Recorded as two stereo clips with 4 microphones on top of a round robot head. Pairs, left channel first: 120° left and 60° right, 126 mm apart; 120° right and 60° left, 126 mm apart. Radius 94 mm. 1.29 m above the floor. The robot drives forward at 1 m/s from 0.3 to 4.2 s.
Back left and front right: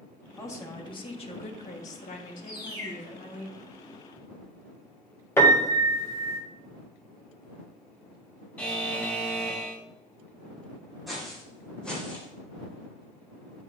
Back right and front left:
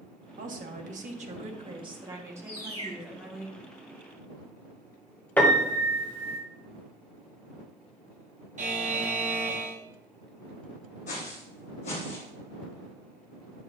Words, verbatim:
Also, I beseech your good grace that I may take my view of my lady.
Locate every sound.
0.4 s a woman speaking: 55° left, 1.7 m; by 3.5 s 145° left, 2.5 m
2.5 s a bird: straight behind, 2.5 m
5.4 s a piano: 175° left, 1.0 m
8.6 s a buzzer: 45° left, 1.4 m
11.1 s footsteps: 150° right, 2.5 m; by 12.3 s 160° right, 2 m